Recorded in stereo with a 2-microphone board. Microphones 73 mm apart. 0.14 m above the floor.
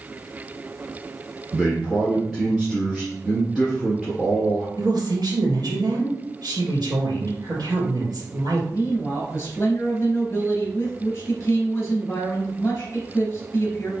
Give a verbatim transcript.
They prodded Teamsters, indifferent to all. You will sanction the measure, then? She rejoined, her countenance light. Meanwhile, the splendor of the nobility with which the king was environed much eclipsed the appearance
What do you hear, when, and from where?
1.5 s a man speaking: 5° right (ahead or behind), 2.5 m
4.8 s a woman speaking: 60° right (ahead or behind), 3.5 m
8.7 s a man speaking: 30° left (ahead or behind), 3 m